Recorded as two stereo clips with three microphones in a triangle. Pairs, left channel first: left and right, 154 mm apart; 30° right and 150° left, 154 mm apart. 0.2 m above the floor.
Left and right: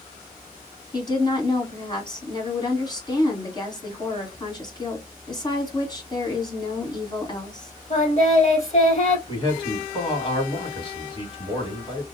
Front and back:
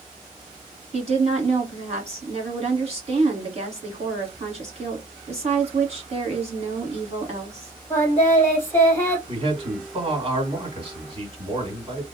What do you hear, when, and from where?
0.9 s a woman speaking: 140° left, 1.4 m
7.9 s singing: 45° left, 1.1 m
9.3 s a man speaking: 120° left, 1.6 m